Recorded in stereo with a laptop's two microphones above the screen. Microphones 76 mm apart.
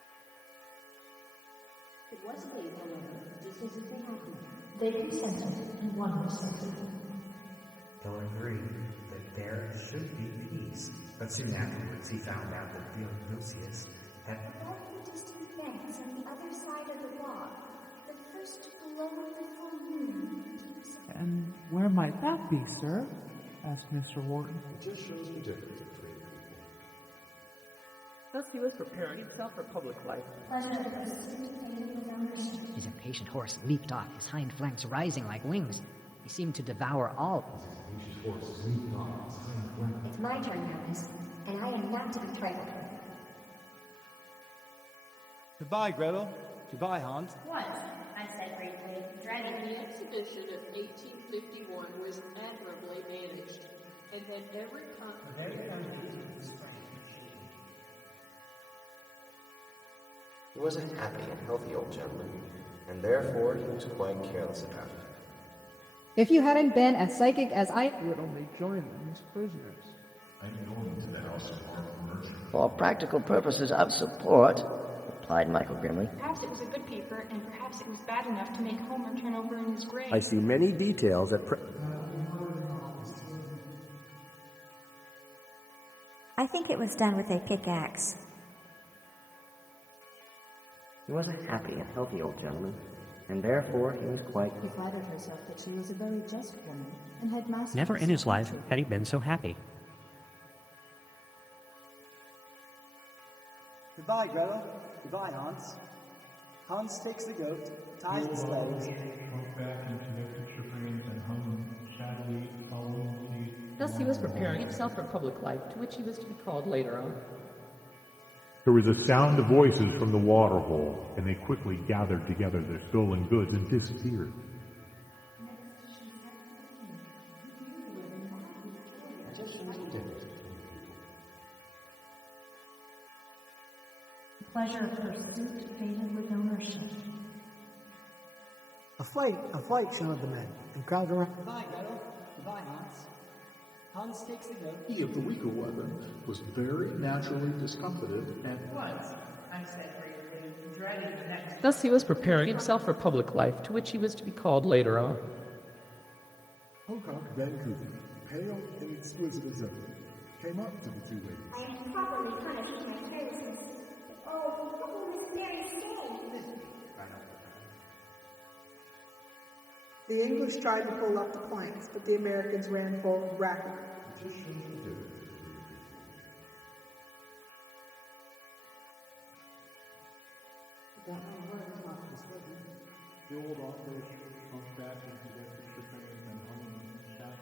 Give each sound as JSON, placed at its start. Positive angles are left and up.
{"t": 2.1, "sound": "a woman speaking", "side_deg": 65, "distance_m": 3.0}
{"t": 4.7, "sound": "a woman speaking", "side_deg": 80, "distance_m": 3.5}
{"t": 8.0, "sound": "a man speaking", "side_deg": 45, "distance_m": 5.5}
{"t": 14.4, "sound": "a woman speaking", "side_deg": 60, "distance_m": 6.0}
{"t": 21.1, "sound": "a woman speaking", "side_deg": 30, "distance_m": 0.8}
{"t": 24.7, "sound": "a man speaking", "side_deg": 75, "distance_m": 3.5}
{"t": 28.3, "sound": "a woman speaking", "side_deg": -25, "distance_m": 2.0}
{"t": 30.4, "sound": "a woman speaking", "side_deg": 65, "distance_m": 7.5}
{"t": 32.8, "sound": "a man speaking", "side_deg": -10, "distance_m": 0.5}
{"t": 37.5, "sound": "a man speaking", "side_deg": 60, "distance_m": 4.5}
{"t": 40.0, "sound": "a woman speaking", "side_deg": 50, "distance_m": 5.0}
{"t": 45.6, "sound": "a man speaking", "side_deg": 0, "distance_m": 0.9}
{"t": 47.4, "sound": "a woman speaking", "side_deg": 30, "distance_m": 9.0}
{"t": 49.6, "sound": "a woman speaking", "side_deg": 70, "distance_m": 3.5}
{"t": 55.2, "sound": "a man speaking", "side_deg": 55, "distance_m": 6.0}
{"t": 60.5, "sound": "a man speaking", "side_deg": -5, "distance_m": 4.5}
{"t": 66.2, "sound": "a woman speaking", "side_deg": 0, "distance_m": 0.7}
{"t": 68.0, "sound": "a woman speaking", "side_deg": -45, "distance_m": 0.7}
{"t": 70.4, "sound": "a man speaking", "side_deg": 70, "distance_m": 6.5}
{"t": 72.5, "sound": "a man speaking", "side_deg": -15, "distance_m": 1.1}
{"t": 76.2, "sound": "a woman speaking", "side_deg": 10, "distance_m": 4.0}
{"t": 80.1, "sound": "a man speaking", "side_deg": 35, "distance_m": 0.8}
{"t": 81.7, "sound": "a woman speaking", "side_deg": 60, "distance_m": 8.5}
{"t": 86.4, "sound": "a woman speaking", "side_deg": -30, "distance_m": 0.9}
{"t": 91.1, "sound": "a man speaking", "side_deg": -20, "distance_m": 1.3}
{"t": 94.6, "sound": "a woman speaking", "side_deg": 60, "distance_m": 1.7}
{"t": 97.7, "sound": "a man speaking", "side_deg": -5, "distance_m": 0.5}
{"t": 104.0, "sound": "a man speaking", "side_deg": -50, "distance_m": 1.9}
{"t": 108.1, "sound": "a man speaking", "side_deg": 35, "distance_m": 6.0}
{"t": 113.8, "sound": "a woman speaking", "side_deg": 0, "distance_m": 1.0}
{"t": 118.7, "sound": "a man speaking", "side_deg": 30, "distance_m": 0.8}
{"t": 125.4, "sound": "a woman speaking", "side_deg": 85, "distance_m": 7.5}
{"t": 129.2, "sound": "a man speaking", "side_deg": -75, "distance_m": 3.0}
{"t": 134.4, "sound": "a woman speaking", "side_deg": 20, "distance_m": 7.0}
{"t": 139.0, "sound": "a man speaking", "side_deg": -45, "distance_m": 1.0}
{"t": 141.4, "sound": "a man speaking", "side_deg": 50, "distance_m": 1.7}
{"t": 144.9, "sound": "a man speaking", "side_deg": 85, "distance_m": 2.0}
{"t": 148.7, "sound": "a woman speaking", "side_deg": 45, "distance_m": 9.0}
{"t": 151.6, "sound": "a woman speaking", "side_deg": -5, "distance_m": 0.5}
{"t": 156.9, "sound": "a man speaking", "side_deg": -30, "distance_m": 2.0}
{"t": 161.5, "sound": "a woman speaking", "side_deg": 35, "distance_m": 5.5}
{"t": 166.2, "sound": "a man speaking", "side_deg": 60, "distance_m": 3.0}
{"t": 170.1, "sound": "a woman speaking", "side_deg": -45, "distance_m": 2.5}
{"t": 174.0, "sound": "a man speaking", "side_deg": 50, "distance_m": 5.5}
{"t": 181.0, "sound": "a woman speaking", "side_deg": 75, "distance_m": 2.5}
{"t": 183.3, "sound": "a man speaking", "side_deg": 35, "distance_m": 3.0}